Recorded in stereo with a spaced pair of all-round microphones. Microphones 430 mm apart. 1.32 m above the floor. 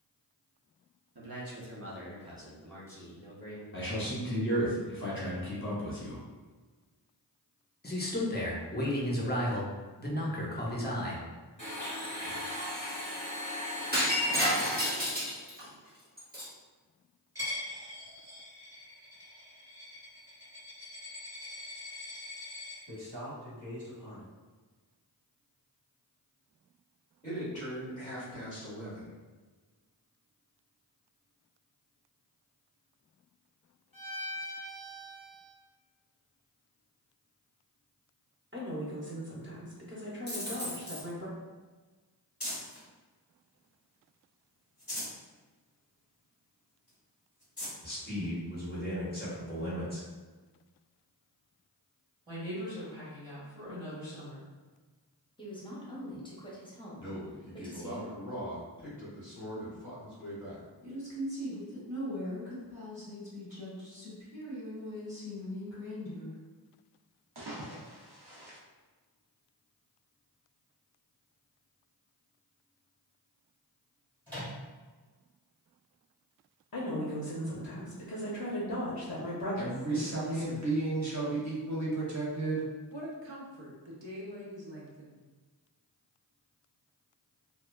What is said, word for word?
I shall sink to the earth if I try to keep up with you. As he stood there, waiting his arrival, the knocker caught his eye. They stopped and gazed upon it. It had turned half past eleven. I know he goes in sometimes because I try to dodge that my bro- Speed was within acceptable limits. My neighbors are packing out for another summer. He was not only to quit his home. No, he gave a loud hurrah, picked up his sword, and fought his way back. It is conceded that nowhere could the palisades be judged superior in way of scenery and grandeur. I know he goes in sometimes because I try to dodge that my brother... Every sentient being shall be equally protected. What a comfort the daylight is lengthened.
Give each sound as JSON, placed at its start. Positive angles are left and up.
{"t": 1.1, "sound": "a man speaking", "side_deg": -60, "distance_m": 0.7}
{"t": 3.7, "sound": "a man speaking", "side_deg": 30, "distance_m": 0.7}
{"t": 7.8, "sound": "a man speaking", "side_deg": 25, "distance_m": 0.5}
{"t": 11.6, "sound": "a blender", "side_deg": 40, "distance_m": 1.5}
{"t": 13.9, "sound": "breaking glass", "side_deg": -20, "distance_m": 0.7}
{"t": 17.4, "sound": "a dropped coin", "side_deg": -10, "distance_m": 1.9}
{"t": 22.9, "sound": "a man speaking", "side_deg": -75, "distance_m": 1.1}
{"t": 27.2, "sound": "a man speaking", "side_deg": 15, "distance_m": 1.4}
{"t": 33.9, "sound": "a violin", "side_deg": 50, "distance_m": 0.6}
{"t": 38.5, "sound": "a woman speaking", "side_deg": -25, "distance_m": 0.7}
{"t": 40.3, "sound": "a dropped coin", "side_deg": -25, "distance_m": 0.8}
{"t": 42.4, "sound": "crumpling", "side_deg": 30, "distance_m": 1.6}
{"t": 47.8, "sound": "a man speaking", "side_deg": 20, "distance_m": 1.2}
{"t": 52.3, "sound": "a woman speaking", "side_deg": -10, "distance_m": 1.5}
{"t": 55.4, "sound": "a woman speaking", "side_deg": 10, "distance_m": 0.6}
{"t": 57.0, "sound": "a man speaking", "side_deg": 40, "distance_m": 1.6}
{"t": 60.8, "sound": "a woman speaking", "side_deg": -5, "distance_m": 1.9}
{"t": 67.3, "sound": "a splash", "side_deg": -65, "distance_m": 0.6}
{"t": 74.3, "sound": "a microwave", "side_deg": 5, "distance_m": 1.8}
{"t": 76.7, "sound": "a woman speaking", "side_deg": 55, "distance_m": 0.6}
{"t": 79.6, "sound": "a man speaking", "side_deg": -40, "distance_m": 0.8}
{"t": 82.9, "sound": "a woman speaking", "side_deg": -85, "distance_m": 0.7}